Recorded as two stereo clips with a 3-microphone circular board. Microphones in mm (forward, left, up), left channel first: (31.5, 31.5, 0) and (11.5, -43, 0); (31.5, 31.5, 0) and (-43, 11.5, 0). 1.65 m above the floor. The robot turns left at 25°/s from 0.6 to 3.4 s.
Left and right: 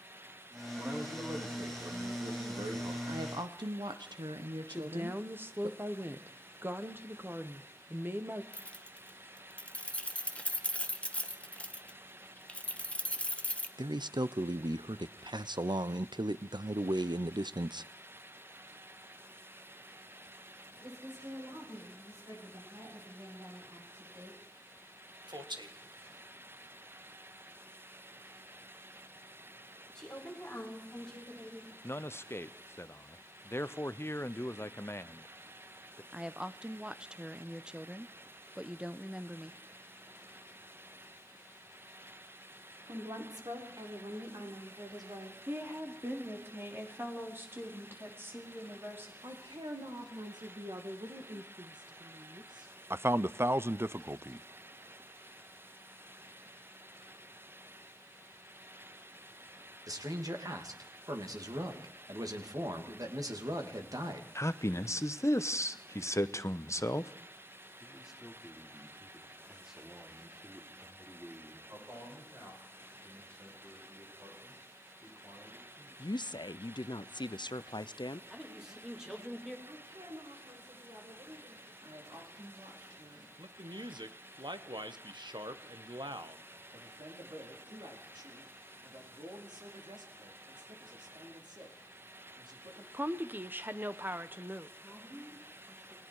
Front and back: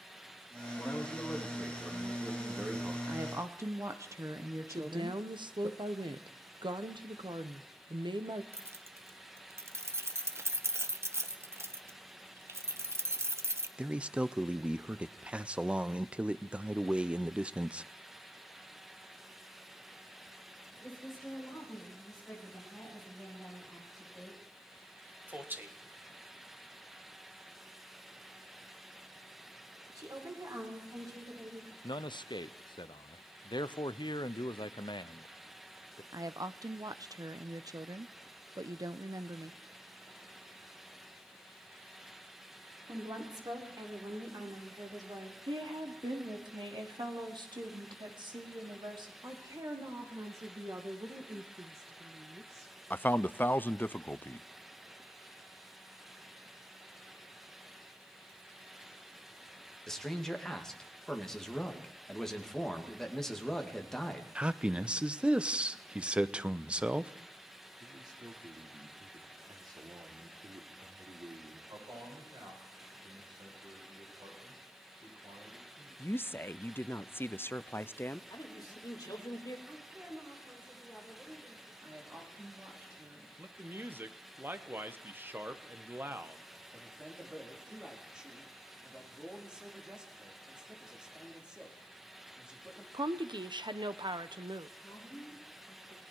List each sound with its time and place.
0.8 s a man speaking: 40° right, 3 m; by 3.0 s 95° right, 3 m
3.1 s a woman speaking: 105° right, 1.1 m; by 5.7 s 115° right, 1.1 m
4.7 s a woman speaking: 165° right, 1.2 m
8.5 s keys jangling: 145° left, 1.0 m
13.8 s a man speaking: 90° right, 0.6 m
20.7 s a woman speaking: 75° right, 9.5 m
25.3 s a man speaking: 100° right, 2 m
29.9 s a woman speaking: 155° left, 5 m
31.8 s a man speaking: 15° left, 0.7 m
36.1 s a woman speaking: straight behind, 0.6 m
42.9 s a woman speaking: 135° right, 4.5 m
45.5 s a woman speaking: 165° right, 3.5 m
49.2 s a woman speaking: 120° right, 2.0 m
52.9 s a man speaking: 50° right, 0.6 m
59.9 s a man speaking: 70° right, 2.5 m
64.3 s a man speaking: 120° left, 0.9 m
67.8 s a man speaking: 170° left, 3.5 m
71.7 s a man speaking: 155° right, 8.5 m
76.0 s a woman speaking: 75° left, 0.5 m
78.3 s a man speaking: 20° right, 5.5 m
79.7 s a woman speaking: 90° right, 5 m
81.8 s a woman speaking: 110° right, 4 m
83.4 s a man speaking: 105° right, 1.3 m
86.7 s a man speaking: 85° right, 4 m
92.9 s a woman speaking: 170° right, 1.0 m
94.8 s a woman speaking: 25° right, 4.5 m